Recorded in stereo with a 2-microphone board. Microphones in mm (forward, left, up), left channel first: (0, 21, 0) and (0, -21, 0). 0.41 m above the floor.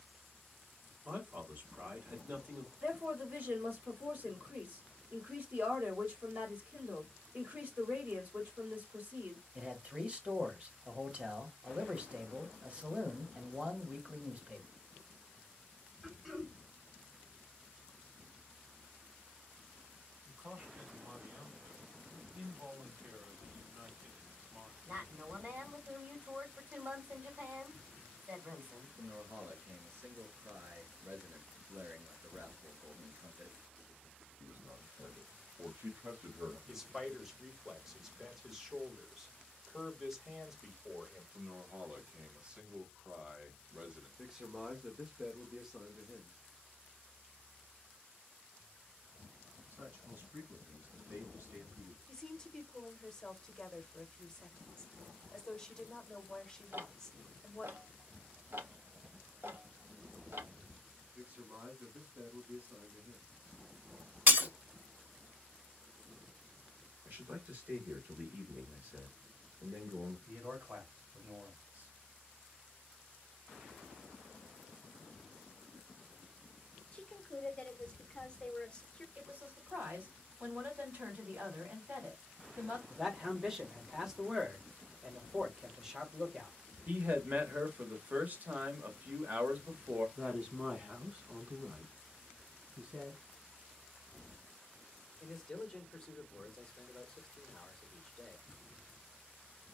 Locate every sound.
1.0 s a man speaking: 50° right (ahead or behind), 2 m
2.8 s a woman speaking: 50° right (ahead or behind), 2 m
9.6 s a man speaking: 30° right (ahead or behind), 1.2 m
16.0 s throat clearing: centre (ahead or behind), 1.0 m
20.2 s a man speaking: 45° right (ahead or behind), 2 m
24.9 s a woman speaking: 55° right (ahead or behind), 2 m
29.0 s a man speaking: 75° right (ahead or behind), 3.5 m
34.4 s a man speaking: 70° right (ahead or behind), 2.5 m
36.7 s a man speaking: 10° right (ahead or behind), 1.3 m
41.3 s a man speaking: 25° right (ahead or behind), 1.4 m
44.2 s a man speaking: 15° right (ahead or behind), 0.8 m
49.7 s a man speaking: 70° right (ahead or behind), 3 m
52.1 s a woman speaking: 10° left (ahead or behind), 1.2 m
56.7 s ticking: 60° right (ahead or behind), 0.5 m
61.1 s a man speaking: 60° right (ahead or behind), 2 m
64.3 s breaking glass: 55° right (ahead or behind), 1.2 m
67.0 s a man speaking: 55° right (ahead or behind), 2.5 m
70.3 s a man speaking: 65° right (ahead or behind), 2.5 m
76.9 s a woman speaking: 25° left (ahead or behind), 0.9 m
79.2 s a woman speaking: 50° right (ahead or behind), 2.5 m
82.9 s a man speaking: 20° right (ahead or behind), 1.3 m
86.9 s a man speaking: 50° right (ahead or behind), 1.1 m
90.2 s a woman speaking: 30° right (ahead or behind), 1.6 m
95.2 s a man speaking: 15° left (ahead or behind), 1.1 m